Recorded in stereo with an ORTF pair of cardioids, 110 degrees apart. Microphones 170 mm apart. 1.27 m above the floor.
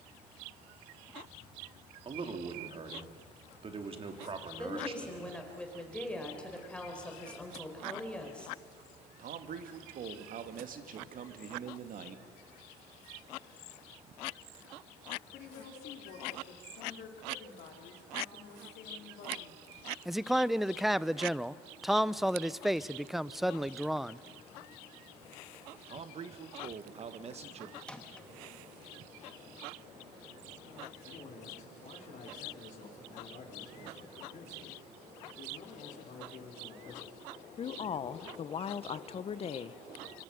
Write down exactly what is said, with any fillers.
A little wouldn't hurt him, but there was no proper nourishment. Then Jason went up with Medea to the palace of his uncle Peleus. Tom briefly told him how the message had come to him in the night. As he climbed into the cab of the general, Tom saw that his face had become suddenly drawn. Tom briefly told him how the message had come. Through all the wild October day,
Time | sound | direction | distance
2.0 | a man speaking | 35° right | 3 m
4.6 | a woman speaking | 5° left | 5 m
9.2 | a man speaking | 55° right | 2 m
15.3 | a woman speaking | 65° left | 4 m
20.1 | a man speaking | straight ahead | 0.5 m
25.9 | a man speaking | 40° right | 1.6 m
27.8 | a microwave | 5° left | 1.7 m
30.9 | a man speaking | 45° left | 5 m
37.6 | a woman speaking | 35° left | 0.9 m